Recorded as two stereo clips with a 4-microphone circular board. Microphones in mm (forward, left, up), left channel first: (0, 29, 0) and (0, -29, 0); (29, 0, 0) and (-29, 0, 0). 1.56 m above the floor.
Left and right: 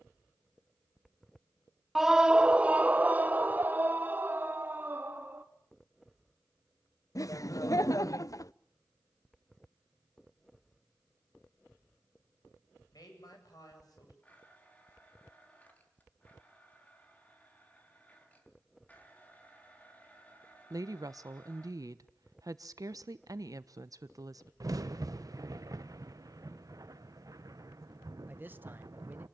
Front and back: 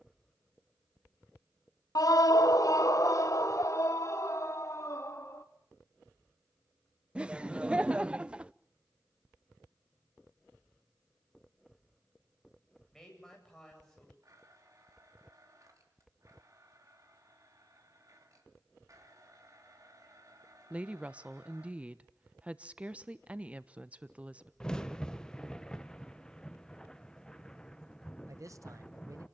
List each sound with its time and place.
1.9 s a scream: 5° right, 0.6 m; by 5.5 s 35° right, 3 m
7.2 s laughter: 110° left, 0.5 m
12.9 s a woman speaking: 85° left, 8.5 m
14.2 s a blender: 155° left, 3.5 m
20.7 s a woman speaking: 110° right, 1.1 m
24.6 s a crack: 75° right, 1.0 m
28.3 s a man speaking: 150° right, 1.4 m